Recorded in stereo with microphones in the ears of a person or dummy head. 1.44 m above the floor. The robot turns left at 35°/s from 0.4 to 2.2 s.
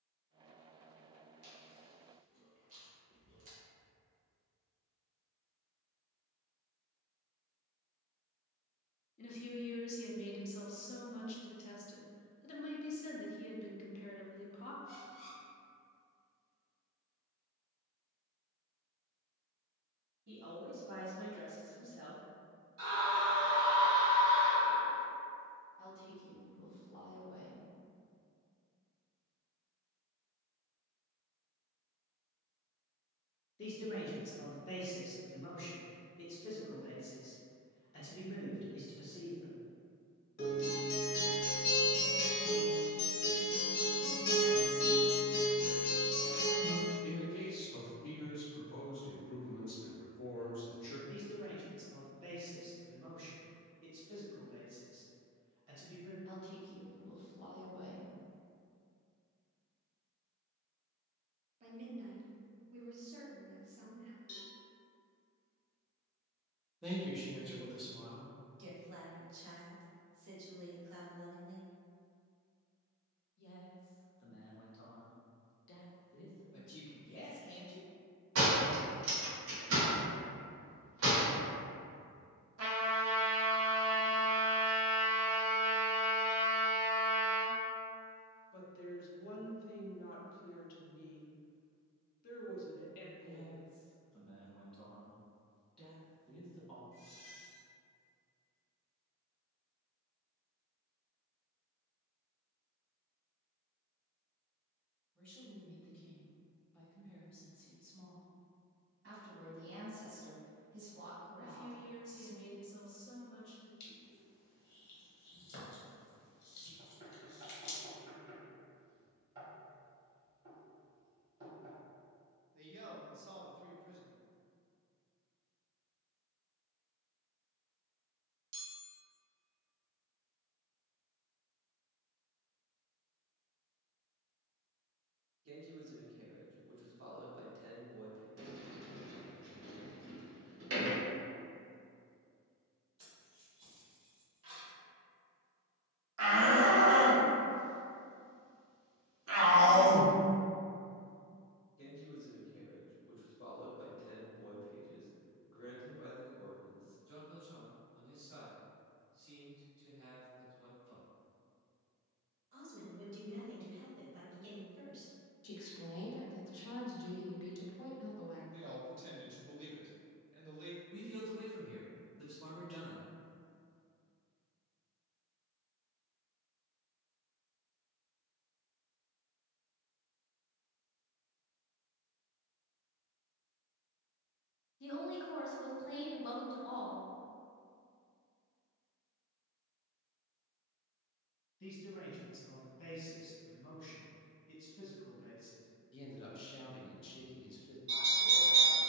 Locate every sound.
1.4 s chewing: 55° right (ahead or behind), 0.7 m; by 3.6 s 40° right (ahead or behind), 0.7 m
9.2 s a woman speaking: 40° left (ahead or behind), 0.5 m
14.8 s a squeak: 50° left (ahead or behind), 0.7 m
20.3 s a woman speaking: 55° right (ahead or behind), 1.0 m
22.8 s a scream: 80° right, 0.9 m
25.8 s a woman speaking: 40° left (ahead or behind), 0.8 m
33.6 s a man speaking: 35° left (ahead or behind), 0.7 m
40.4 s a guitar: 50° left (ahead or behind), 1.1 m
47.0 s a man speaking: 65° left (ahead or behind), 0.5 m
51.1 s a man speaking: 35° right (ahead or behind), 1.1 m
56.2 s a woman speaking: 40° left (ahead or behind), 1.0 m
61.6 s a woman speaking: 40° right (ahead or behind), 0.7 m
64.3 s a cowbell: 55° left (ahead or behind), 1.0 m
66.8 s a man speaking: centre (ahead or behind), 0.6 m
68.6 s a woman speaking: 70° right (ahead or behind), 0.9 m
73.4 s a man speaking: 60° left (ahead or behind), 0.7 m
76.5 s a man speaking: 80° left, 0.6 m
78.3 s a door slam: 75° right (ahead or behind), 1.0 m
82.6 s a trumpet: 80° right, 0.8 m
88.5 s a woman speaking: 55° left (ahead or behind), 0.6 m
93.2 s a man speaking: 5° left (ahead or behind), 0.9 m
96.9 s a squeak: 20° right (ahead or behind), 0.8 m
105.2 s a woman speaking: 5° left (ahead or behind), 0.7 m
109.0 s a woman speaking: 70° right (ahead or behind), 1.3 m
111.3 s a woman speaking: 35° left (ahead or behind), 1.0 m
113.8 s crushing: 60° left (ahead or behind), 1.0 m
116.8 s knocking: 30° right (ahead or behind), 1.0 m
122.5 s a man speaking: 50° right (ahead or behind), 0.5 m
128.5 s a chime: 45° right (ahead or behind), 0.9 m
135.4 s a man speaking: 80° right, 0.8 m
138.4 s a sliding door: 80° right, 1.0 m
143.0 s keys jangling: 30° right (ahead or behind), 1.2 m
146.2 s a shout: 80° right, 0.9 m
151.8 s a man speaking: 45° left (ahead or behind), 0.9 m
157.1 s a man speaking: 80° right, 1.1 m
162.5 s a woman speaking: 45° right (ahead or behind), 1.2 m
165.4 s a woman speaking: 75° left (ahead or behind), 0.6 m
168.5 s a man speaking: 45° right (ahead or behind), 1.3 m
170.9 s a man speaking: centre (ahead or behind), 0.7 m
184.8 s a woman speaking: 70° left (ahead or behind), 0.7 m
191.6 s a man speaking: 50° left (ahead or behind), 1.2 m
195.9 s a man speaking: 25° left (ahead or behind), 0.6 m
197.9 s a bell: 35° right (ahead or behind), 1.4 m